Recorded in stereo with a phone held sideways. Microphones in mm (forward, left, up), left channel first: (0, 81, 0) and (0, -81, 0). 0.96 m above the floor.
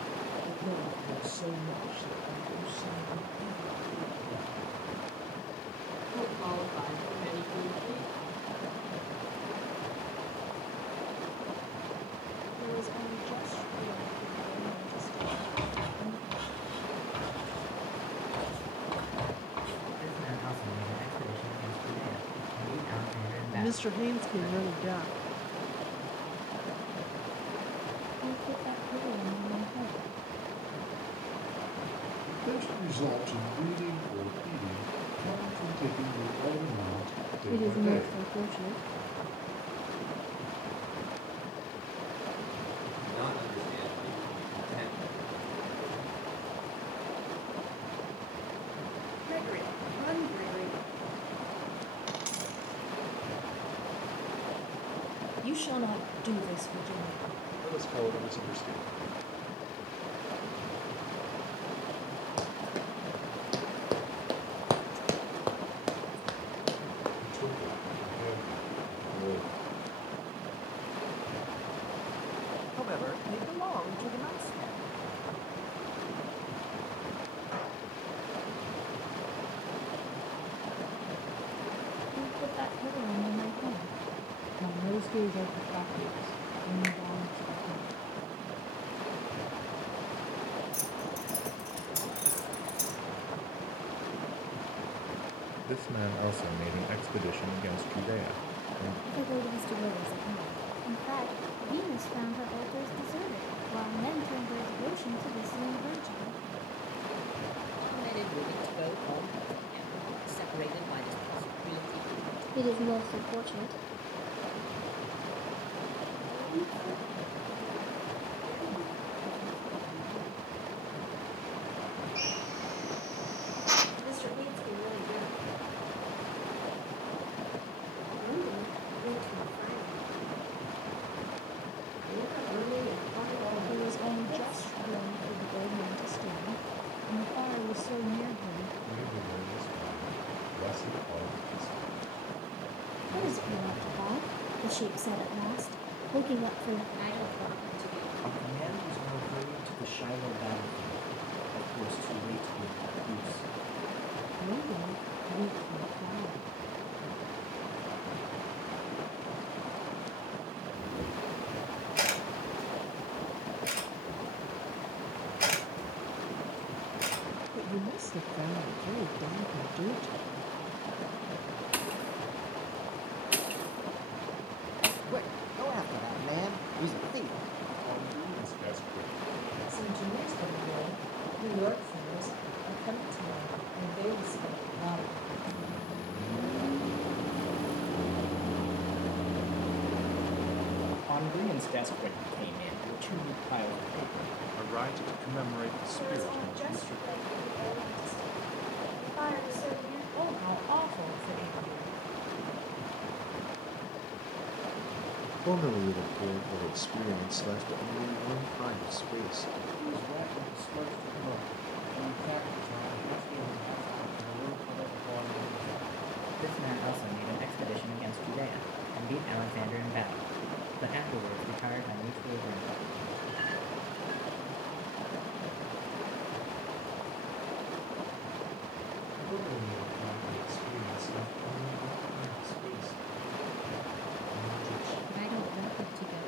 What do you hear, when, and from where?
0.4 s a man speaking: 55° right (ahead or behind), 1.5 m; by 4.6 s 30° right (ahead or behind), 2.5 m
6.1 s a woman speaking: 10° right (ahead or behind), 3.5 m
12.6 s a woman speaking: 40° left (ahead or behind), 1.0 m
15.2 s writing: 30° right (ahead or behind), 3.5 m
20.0 s a man speaking: centre (ahead or behind), 3 m
23.5 s a woman speaking: 5° left (ahead or behind), 0.8 m
28.2 s a woman speaking: 50° right (ahead or behind), 1.1 m
32.3 s a man speaking: 70° right (ahead or behind), 2.5 m
37.5 s a woman speaking: 15° left (ahead or behind), 0.8 m
42.9 s a man speaking: 50° right (ahead or behind), 5.5 m
49.3 s a woman speaking: 80° right, 1.9 m
52.1 s a dropped coin: 10° right (ahead or behind), 2 m
55.4 s a woman speaking: 50° left (ahead or behind), 1.4 m
57.6 s a man speaking: 5° left (ahead or behind), 1.4 m
62.4 s running footsteps: 25° right (ahead or behind), 2 m; by 67.1 s 10° left (ahead or behind), 1.7 m
67.2 s a man speaking: 55° left (ahead or behind), 3 m
72.8 s a man speaking: 10° left (ahead or behind), 1.0 m
77.5 s a gunshot: 50° right (ahead or behind), 5.5 m
82.2 s a woman speaking: centre (ahead or behind), 1.1 m
84.6 s a woman speaking: 30° left (ahead or behind), 0.7 m
86.8 s a finger snap: 5° left (ahead or behind), 0.9 m
90.7 s keys jangling: 10° right (ahead or behind), 4 m
95.7 s a man speaking: 65° right (ahead or behind), 0.7 m
99.1 s a woman speaking: 30° left (ahead or behind), 1.0 m
100.8 s a woman speaking: 20° left (ahead or behind), 1.3 m
107.8 s a man speaking: 60° left (ahead or behind), 1.0 m
112.5 s a woman speaking: 25° right (ahead or behind), 1.1 m
116.1 s a woman speaking: 20° right (ahead or behind), 5.5 m
122.2 s a drill: 20° right (ahead or behind), 1.3 m
124.0 s a woman speaking: 80° right, 2.5 m
128.2 s a woman speaking: 70° right (ahead or behind), 2.5 m
132.0 s a woman speaking: 85° right, 3 m
133.7 s a woman speaking: 45° left (ahead or behind), 1.1 m
138.9 s a man speaking: 55° right (ahead or behind), 3.5 m
143.1 s a woman speaking: 40° right (ahead or behind), 1.2 m
146.9 s a woman speaking: 75° right (ahead or behind), 4 m
148.2 s a man speaking: 10° left (ahead or behind), 2.5 m
154.4 s a woman speaking: 50° right (ahead or behind), 1.2 m
160.8 s a camera shutter: 65° right (ahead or behind), 3 m
167.6 s a woman speaking: 40° right (ahead or behind), 0.5 m
171.7 s a pop: 10° right (ahead or behind), 0.5 m
175.1 s a man speaking: 25° right (ahead or behind), 0.6 m
177.8 s a man speaking: 65° right (ahead or behind), 2 m
179.7 s a woman speaking: 35° right (ahead or behind), 3.5 m
185.5 s a microwave: 35° left (ahead or behind), 0.8 m
191.1 s a man speaking: 55° left (ahead or behind), 1.5 m
194.6 s a man speaking: centre (ahead or behind), 1.3 m
196.0 s a woman speaking: 10° right (ahead or behind), 4.5 m
200.2 s a woman speaking: 55° right (ahead or behind), 1.1 m
205.4 s a man speaking: 25° left (ahead or behind), 1.0 m
209.8 s a man speaking: 35° right (ahead or behind), 2 m
216.4 s a man speaking: 55° right (ahead or behind), 1.3 m
223.2 s a clink: 60° left (ahead or behind), 3.5 m
229.3 s a man speaking: 50° right (ahead or behind), 6 m
235.1 s a woman speaking: 65° right (ahead or behind), 1.0 m